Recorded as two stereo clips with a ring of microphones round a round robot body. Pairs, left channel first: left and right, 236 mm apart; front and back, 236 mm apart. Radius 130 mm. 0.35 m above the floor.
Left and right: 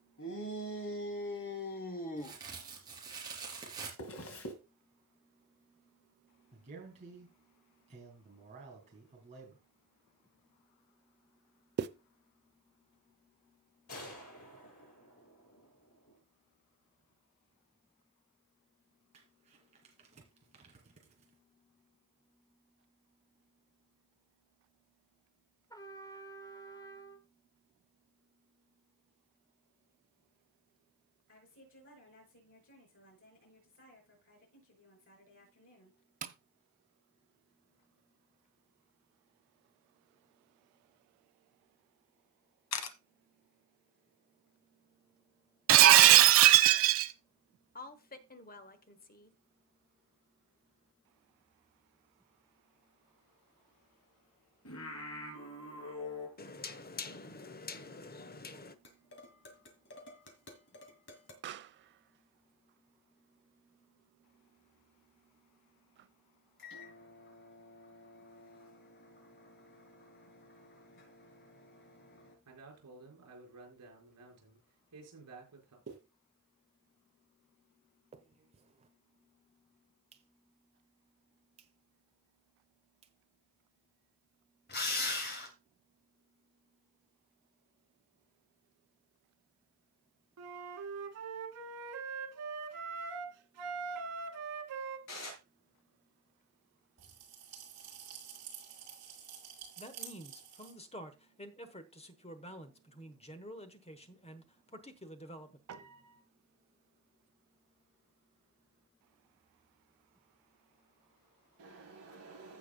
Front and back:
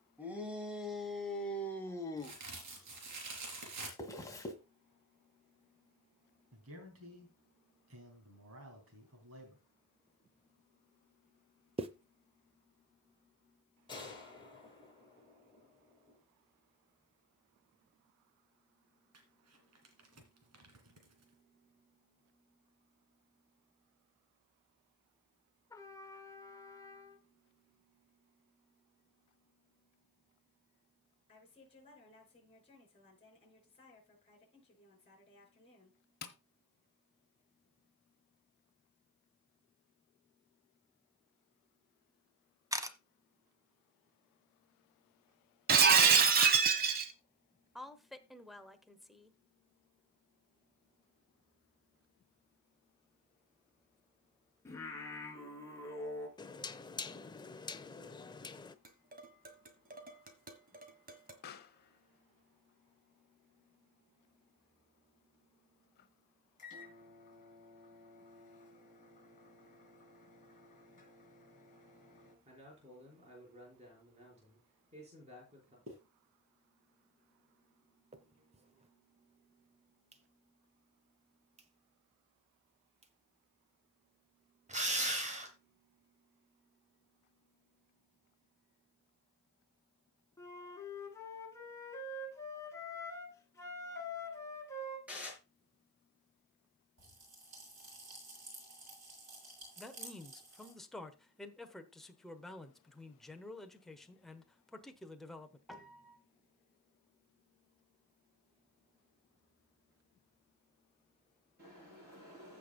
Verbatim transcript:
Ooh. The guarantee and the morality of labor. I received your letter announcing your journey to London and your desire for a private interview on Saturday afternoon. All fit and well, I can see. I now told him I would run down the mountain, hasten back with help. That means, from the start, an effort to secure balance between general education and particular development.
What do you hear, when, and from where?
0.2 s a shout: 100° left, 1.8 m; by 2.4 s 50° left, 1.0 m
2.2 s a crack: 165° right, 4 m
4.0 s a zipper: 75° left, 2 m
6.5 s a man speaking: 150° right, 3.5 m
11.8 s a zipper: 120° right, 0.5 m
13.9 s a gunshot: 70° left, 6 m
19.1 s crumpling: 155° right, 2 m
25.7 s a trumpet: 45° left, 1.2 m
31.3 s a woman speaking: 65° left, 5.5 m
36.2 s tapping: 45° right, 1.2 m
42.7 s a camera shutter: 105° left, 1.1 m
45.7 s breaking glass: 125° right, 0.9 m
47.8 s a woman speaking: 90° left, 1.1 m
54.6 s singing: 80° left, 4 m
56.4 s knocking: 65° left, 0.8 m
58.9 s dishes clattering: 130° left, 1.8 m
61.4 s a pop: 50° right, 0.6 m
66.6 s a microwave: 55° left, 4.5 m
72.5 s a man speaking: 115° right, 5 m
75.9 s a zipper: 140° right, 4.5 m
78.1 s a finger snap: 135° right, 1.2 m
84.7 s a drill: 130° left, 2.5 m
90.4 s a flute: 80° right, 1.4 m
95.1 s dishes clattering: 95° left, 5 m
97.0 s a pop: 135° right, 9 m
99.8 s a man speaking: 85° left, 1.1 m
105.7 s a piano: 90° right, 1.1 m
111.6 s boiling: 125° right, 7.5 m